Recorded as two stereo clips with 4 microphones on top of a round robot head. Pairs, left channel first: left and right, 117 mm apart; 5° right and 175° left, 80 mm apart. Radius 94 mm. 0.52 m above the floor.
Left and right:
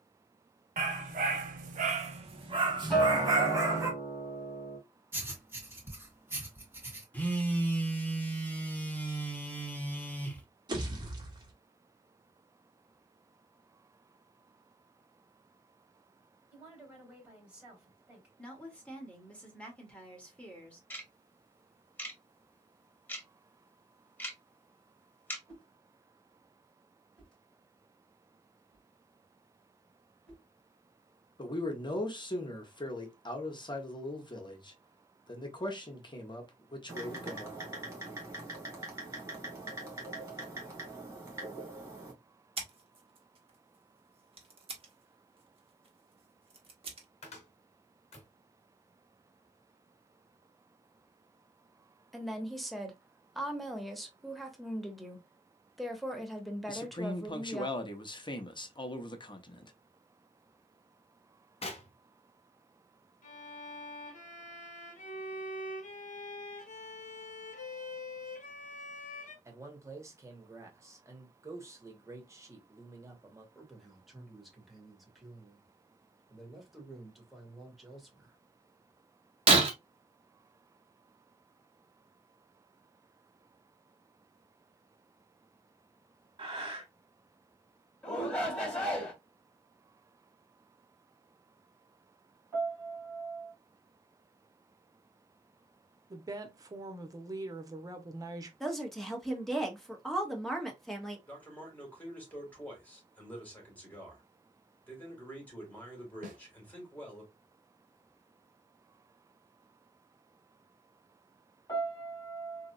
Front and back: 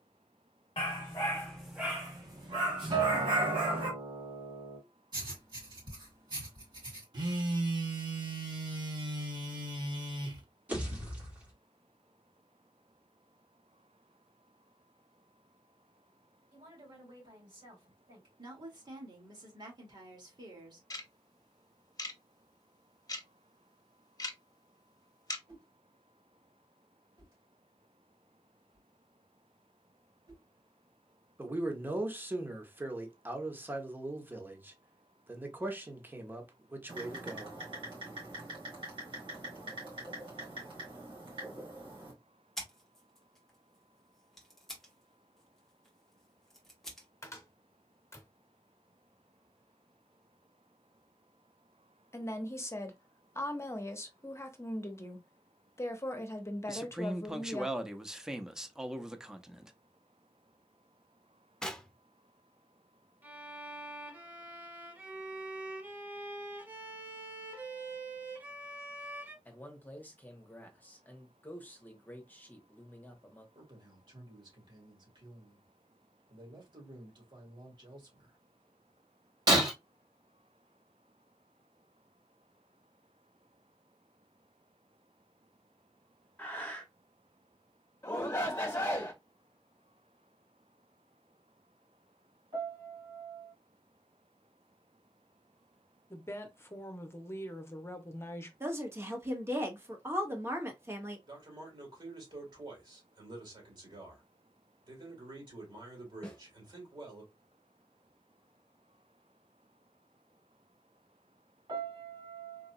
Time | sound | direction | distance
0.8 | a dog barking | 50° right | 0.7 m
2.9 | a guitar | 175° left | 2.5 m
5.1 | writing | 160° right | 3 m
7.1 | a phone buzzing | 165° left | 1.2 m
10.7 | a pop | 125° right | 1.6 m
16.5 | a woman speaking | 170° right | 3 m
18.4 | a woman speaking | 170° left | 1.8 m
20.9 | ticking | 20° left | 0.8 m
25.5 | a whoosh | 175° left | 2.5 m
31.4 | a man speaking | 120° left | 1.1 m
36.9 | typing on a keyboard | 155° right | 2.5 m
42.6 | scissors | 90° right | 1.2 m
47.2 | a cupboard door | 50° left | 0.9 m
52.1 | a woman speaking | straight ahead | 0.9 m
56.7 | a man speaking | 95° left | 0.8 m
61.6 | knocking | 75° left | 0.9 m
63.2 | a violin | 110° left | 0.9 m
69.5 | a man speaking | 50° right | 1.1 m
73.5 | a man speaking | straight behind | 1.9 m
79.5 | breaking glass | 130° right | 1.3 m
86.4 | breathing | 70° right | 1.7 m
88.0 | a shout | 20° left | 1.1 m
92.5 | a piano | 155° right | 2.5 m
96.1 | a woman speaking | 45° right | 0.8 m
98.6 | a woman speaking | 175° left | 1.3 m
101.3 | a man speaking | 165° left | 2.5 m
106.2 | a snare drum | 80° right | 0.9 m
111.7 | a piano | 155° left | 2.5 m